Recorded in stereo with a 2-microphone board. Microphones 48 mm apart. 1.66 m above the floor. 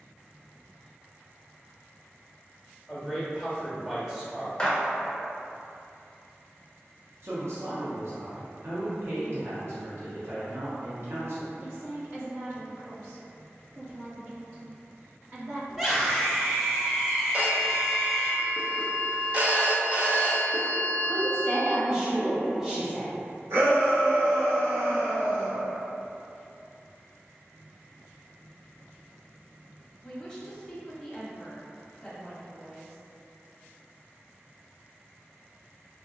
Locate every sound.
2.9 s a man speaking: 15° right (ahead or behind), 1.0 m
4.6 s a gunshot: 20° left (ahead or behind), 0.7 m
7.2 s a woman speaking: 60° right (ahead or behind), 0.8 m
11.6 s a woman speaking: 75° right (ahead or behind), 2.0 m
15.7 s a scream: 20° right (ahead or behind), 1.3 m
17.3 s a phone ringing: 30° right (ahead or behind), 0.5 m
21.0 s a woman speaking: 15° right (ahead or behind), 1.4 m
23.5 s a shout: 70° right (ahead or behind), 1.3 m
30.0 s a woman speaking: 15° left (ahead or behind), 0.9 m